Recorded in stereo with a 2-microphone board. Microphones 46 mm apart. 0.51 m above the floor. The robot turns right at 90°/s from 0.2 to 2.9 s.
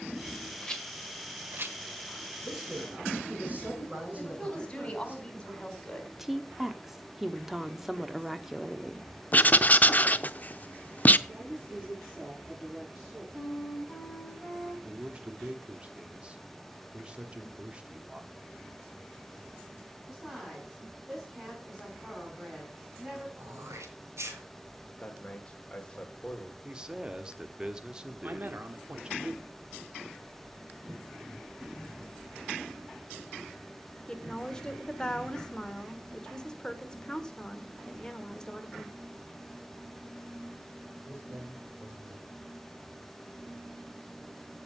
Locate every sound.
0.6 s a rattle: 20° left (ahead or behind), 1.8 m; by 1.8 s 65° right (ahead or behind), 1.8 m
2.4 s a man speaking: 170° left, 7.5 m; by 5.2 s 145° right, 7.5 m
4.2 s a woman speaking: 20° left (ahead or behind), 3.5 m
6.2 s a woman speaking: 10° right (ahead or behind), 1.0 m
9.3 s writing: 35° left (ahead or behind), 0.6 m
11.3 s a woman speaking: 15° right (ahead or behind), 7.5 m
13.3 s a flute: 10° right (ahead or behind), 3 m
14.8 s a man speaking: 25° right (ahead or behind), 1.4 m
20.1 s a woman speaking: 5° right (ahead or behind), 5.5 m
23.4 s throat clearing: 80° right, 2.5 m
25.0 s a man speaking: 25° left (ahead or behind), 1.6 m
26.6 s a man speaking: 20° right (ahead or behind), 1.0 m
28.2 s a man speaking: 45° right (ahead or behind), 0.9 m
34.1 s a woman speaking: 15° left (ahead or behind), 1.4 m
41.0 s a man speaking: 65° right (ahead or behind), 3.5 m